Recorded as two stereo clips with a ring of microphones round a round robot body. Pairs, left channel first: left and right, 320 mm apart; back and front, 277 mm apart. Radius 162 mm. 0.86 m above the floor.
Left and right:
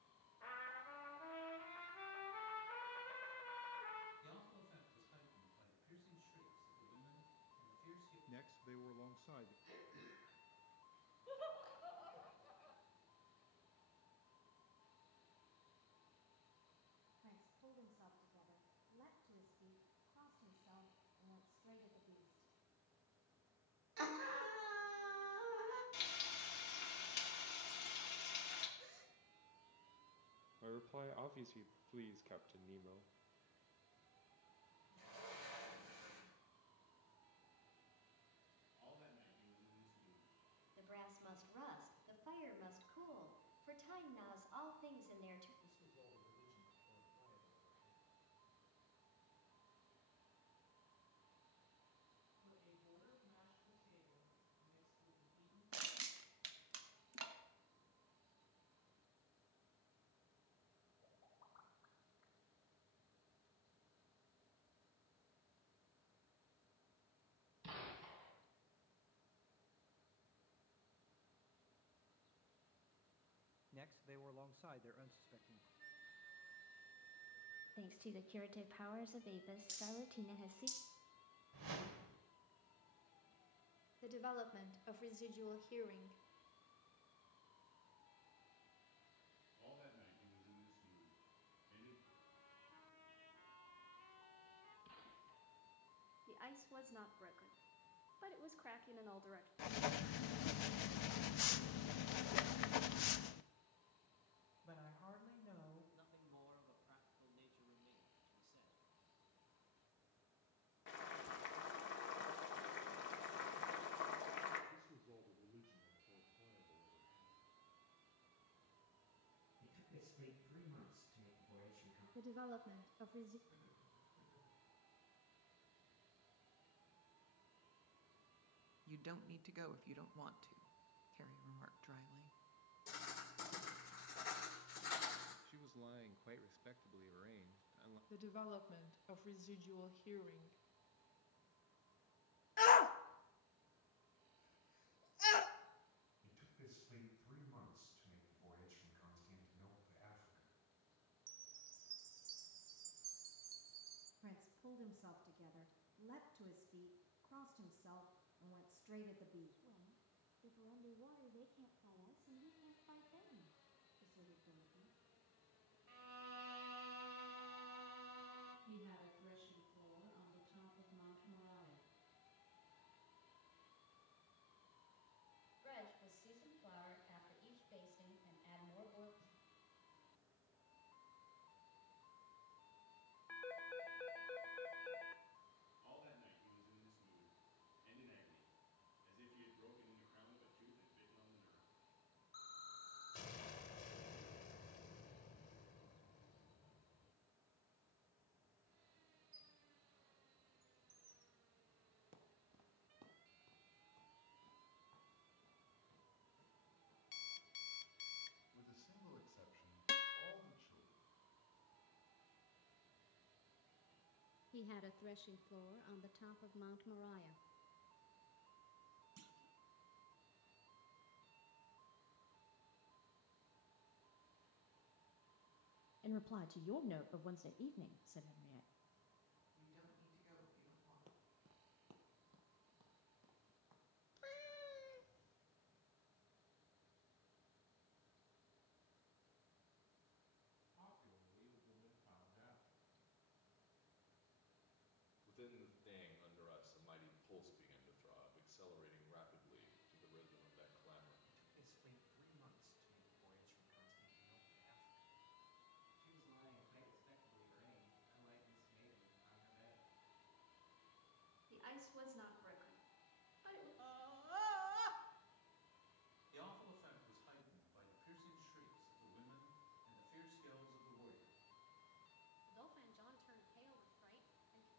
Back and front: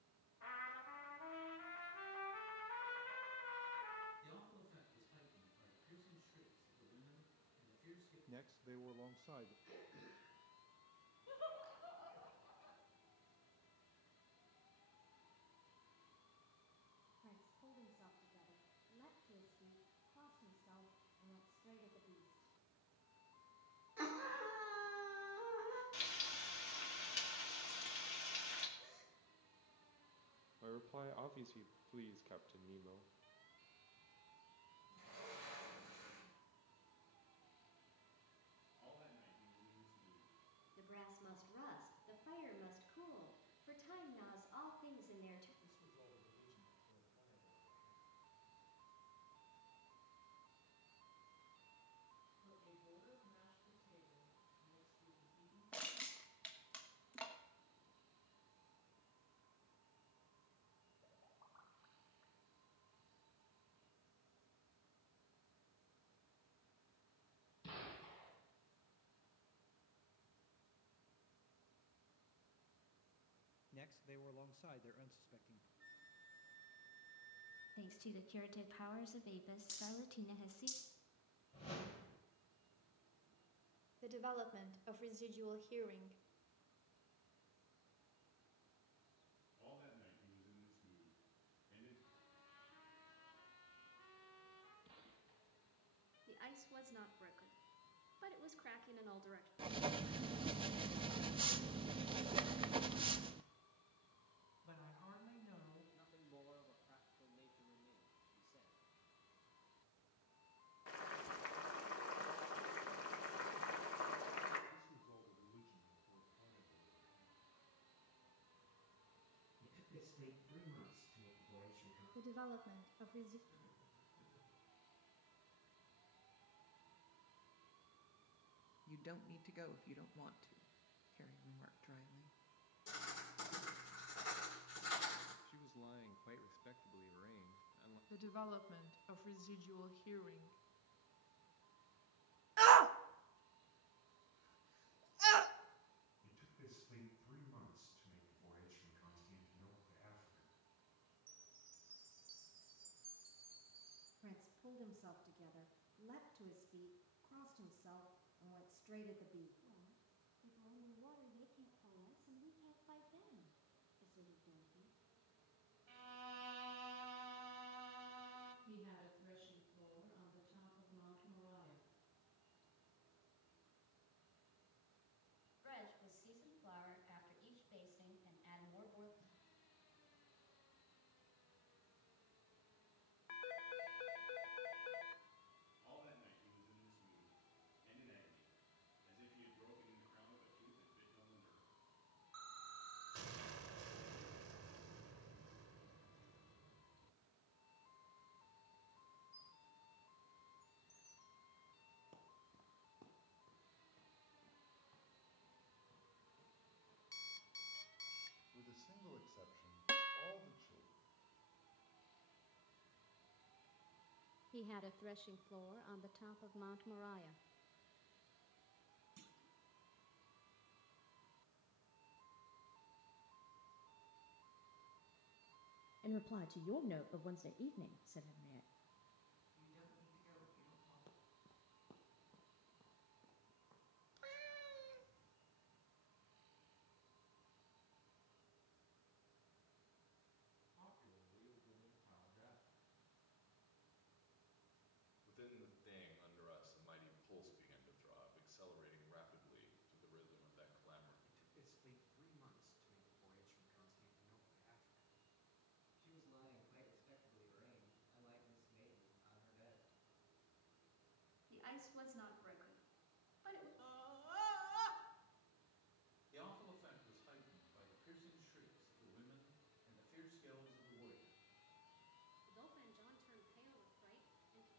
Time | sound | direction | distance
0.4 | a trumpet | 175° left | 3 m
4.2 | a man speaking | 55° right | 5.5 m
8.3 | a man speaking | 70° left | 0.5 m
9.6 | throat clearing | 85° right | 10 m
11.3 | laughter | straight behind | 3.5 m
17.2 | a woman speaking | 90° right | 1.4 m
24.0 | a scream | 85° right | 2.5 m
25.9 | frying | 145° left | 2.5 m
28.8 | a gasp | 90° right | 1.5 m
30.6 | a man speaking | 45° right | 0.6 m
34.9 | a sliding door | 65° right | 7 m
38.8 | a man speaking | 85° right | 7 m
40.8 | a woman speaking | 120° right | 2 m
45.6 | a man speaking | 155° left | 4 m
52.4 | a woman speaking | 55° right | 6 m
55.7 | crushing | 95° right | 1.1 m
61.0 | a pop | 150° left | 3.5 m
67.6 | a gunshot | 105° right | 4 m
73.7 | a man speaking | 170° right | 0.5 m
75.8 | a flute | 50° right | 3 m
77.8 | a woman speaking | 175° right | 1.1 m
79.7 | a dropped coin | 130° right | 4 m
81.5 | a whoosh | 110° right | 1.1 m
84.0 | a woman speaking | 45° left | 1.0 m
89.6 | a man speaking | 80° right | 9.5 m
92.0 | a trumpet | 155° right | 3.5 m
94.8 | a gunshot | 70° right | 1.3 m
96.3 | a woman speaking | 10° right | 1.0 m
99.6 | writing | 70° left | 0.6 m
104.6 | a woman speaking | 170° left | 4 m
105.9 | a man speaking | 100° right | 1.7 m
110.9 | boiling | 145° left | 1.7 m
114.7 | a man speaking | 165° right | 1.8 m
119.6 | a man speaking | 60° right | 8 m
122.2 | a woman speaking | 45° right | 0.8 m
123.5 | laughter | 80° right | 4.5 m
128.9 | a woman speaking | 125° right | 0.5 m
132.9 | writing | 150° left | 3 m
135.4 | a man speaking | 140° right | 0.5 m
138.1 | a woman speaking | 155° left | 0.9 m
142.6 | a shout | 25° left | 0.7 m
146.2 | a man speaking | 115° right | 5 m
151.3 | a chime | 70° right | 0.6 m
154.2 | a woman speaking | 45° right | 1.2 m
159.6 | a woman speaking | 50° right | 1.1 m
165.9 | a violin | 30° right | 1.6 m
168.7 | a woman speaking | 65° right | 9 m
175.6 | a woman speaking | 165° left | 4.5 m
179.2 | a snare drum | 135° right | 4.5 m
183.3 | a phone ringing | 175° left | 0.6 m
185.8 | a man speaking | 80° right | 7 m
192.3 | an explosion | 25° left | 0.9 m
199.3 | a squeak | 125° right | 1.9 m
202.1 | footsteps | 55° right | 1.0 m
207.1 | an alarm clock | 100° left | 0.7 m
208.5 | a man speaking | 105° left | 1.9 m
209.9 | a guitar | 75° left | 0.5 m
214.5 | a woman speaking | 95° left | 0.6 m
219.2 | a clunk | 45° right | 0.7 m
226.0 | a woman speaking | 130° left | 0.5 m
229.5 | a woman speaking | 90° right | 7 m
231.1 | footsteps | 145° right | 1.1 m
234.2 | a cat meowing | 10° left | 0.9 m
240.7 | a man speaking | 60° right | 7.5 m
245.3 | a man speaking | 160° left | 3 m
251.2 | a man speaking | 90° right | 3 m
256.0 | a man speaking | 65° right | 8.5 m
261.5 | a woman speaking | 45° right | 2.5 m
263.8 | a scream | 40° right | 1.7 m
266.3 | a man speaking | 85° right | 4.5 m
272.5 | a woman speaking | 65° right | 1.8 m